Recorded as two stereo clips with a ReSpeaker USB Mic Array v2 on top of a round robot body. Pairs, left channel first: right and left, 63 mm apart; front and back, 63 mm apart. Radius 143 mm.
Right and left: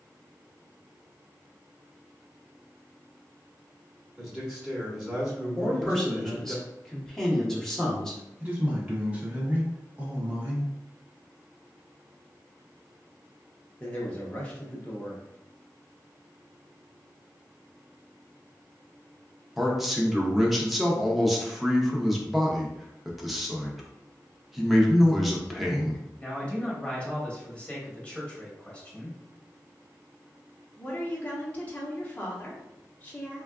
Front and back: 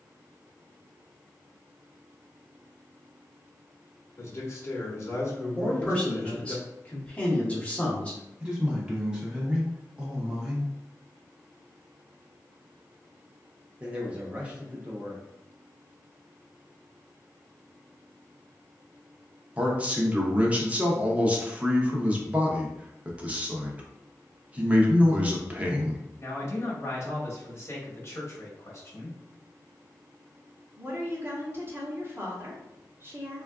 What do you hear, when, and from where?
4.2 s a man speaking: 15° left, 1.1 m
5.6 s a man speaking: 15° right, 1.3 m
8.4 s a man speaking: 120° left, 0.9 m
13.8 s a man speaking: 135° right, 0.9 m
19.6 s a man speaking: 175° left, 0.9 m
26.2 s a man speaking: 25° right, 1.2 m
30.8 s a woman speaking: 150° right, 1.1 m